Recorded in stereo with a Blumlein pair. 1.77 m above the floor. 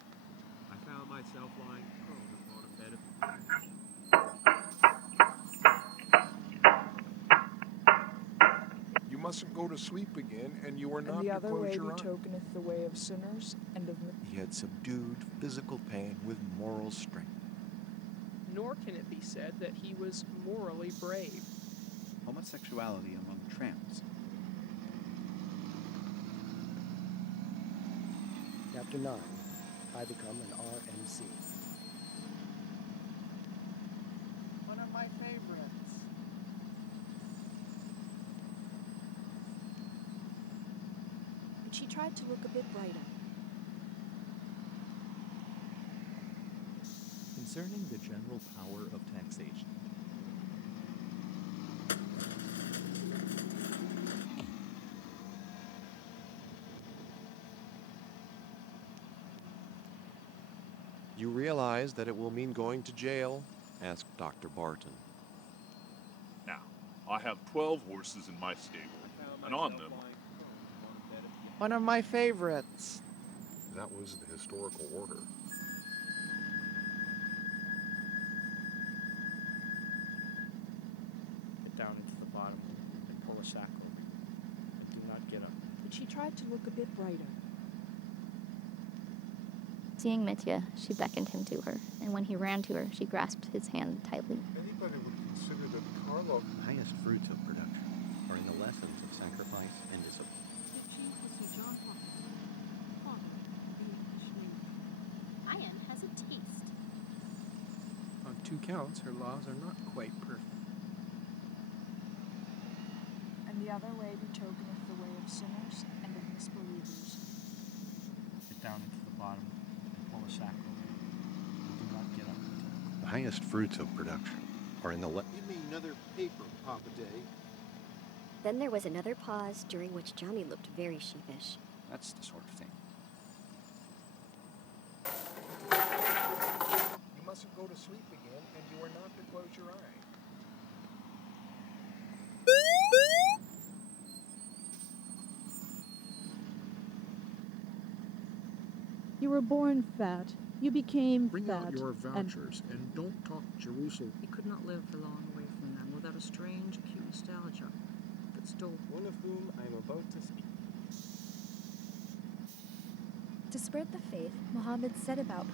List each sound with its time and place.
0.7 s a man speaking: 35° left; by 3.1 s 30° left
3.2 s hammering: 50° right
9.1 s a man speaking: straight ahead
11.1 s a woman speaking: 25° left
14.2 s a man speaking: 10° right
18.5 s a woman speaking: 35° left
22.3 s a man speaking: 45° left
28.7 s a man speaking: 10° left
34.7 s a woman speaking: 70° left
41.6 s a woman speaking: 60° right
47.4 s a man speaking: 5° right
51.9 s keys jangling: 65° left
54.4 s a thud: 25° left
61.2 s a man speaking: 30° right
66.5 s a man speaking: 5° right
69.0 s a man speaking: 65° left
71.6 s a woman speaking: 25° right
73.7 s a man speaking: 5° right
75.5 s a flute: 60° left
81.7 s a man speaking: 65° left
85.8 s a woman speaking: 50° left
90.0 s a woman speaking: 10° right
94.5 s a man speaking: 60° left
96.6 s a man speaking: 70° right
100.7 s a woman speaking: 65° left
105.5 s a woman speaking: 70° left
108.2 s a man speaking: 15° right
113.5 s a woman speaking: 25° left
118.5 s a man speaking: 40° left
123.0 s a man speaking: 5° right
125.3 s a man speaking: 15° left
128.4 s a woman speaking: 30° right
131.9 s a man speaking: 5° left
135.1 s a rattle: 20° left
137.1 s a man speaking: 25° left
142.5 s a siren: 40° left
149.2 s a woman speaking: 5° right
151.3 s a man speaking: 20° left
154.2 s a woman speaking: 35° left
158.9 s a man speaking: 45° left
163.5 s a woman speaking: straight ahead